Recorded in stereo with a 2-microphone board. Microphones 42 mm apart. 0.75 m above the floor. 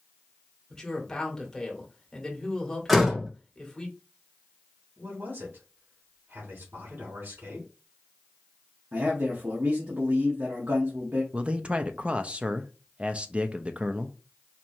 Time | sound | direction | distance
0.7 | a woman speaking | 15° left (ahead or behind) | 1.8 m
2.9 | a door slam | 5° right (ahead or behind) | 1.1 m
5.0 | a man speaking | 55° right (ahead or behind) | 2.5 m
8.9 | a man speaking | 60° right (ahead or behind) | 1.1 m
11.3 | a man speaking | 30° right (ahead or behind) | 0.5 m